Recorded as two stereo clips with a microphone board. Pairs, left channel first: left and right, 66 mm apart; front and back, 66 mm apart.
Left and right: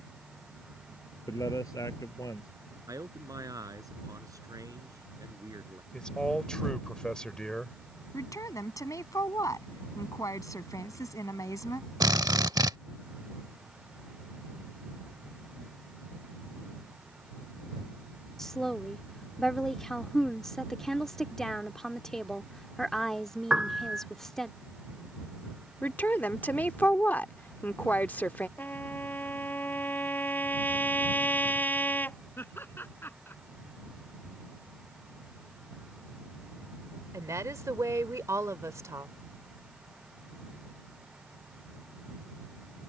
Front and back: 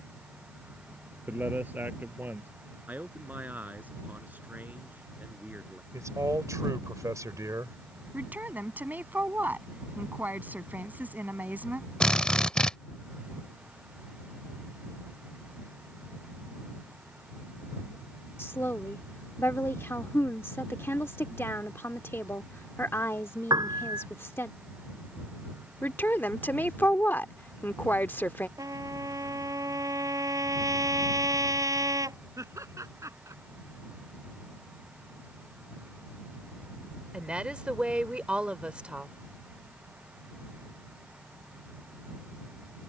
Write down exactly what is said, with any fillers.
But let us act at once. I opened my eyes upon a strange and weird light. It's all true, Professor dear. Return them to me for what? Inquired Sir Francis in amazement. Slowly, Beverly Calhoun set the candlestick down upon the table, her eyes meeting his with steady. Return them to me for what? Inquired Sir Francis. And that is the way we all of us talk.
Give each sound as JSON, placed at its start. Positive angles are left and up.
{"t": 1.3, "sound": "a man speaking", "azimuth_deg": 120}
{"t": 2.9, "sound": "a man speaking", "azimuth_deg": -115}
{"t": 5.9, "sound": "a man speaking", "azimuth_deg": 165}
{"t": 8.1, "sound": "a woman speaking", "azimuth_deg": 120}
{"t": 12.0, "sound": "a drill", "azimuth_deg": -75}
{"t": 18.4, "sound": "a woman speaking", "azimuth_deg": 10}
{"t": 23.5, "sound": "a piano", "azimuth_deg": -170}
{"t": 25.8, "sound": "a woman speaking", "azimuth_deg": 40}
{"t": 28.6, "sound": "a trumpet", "azimuth_deg": 150}
{"t": 32.4, "sound": "laughter", "azimuth_deg": 145}
{"t": 37.1, "sound": "a woman speaking", "azimuth_deg": -110}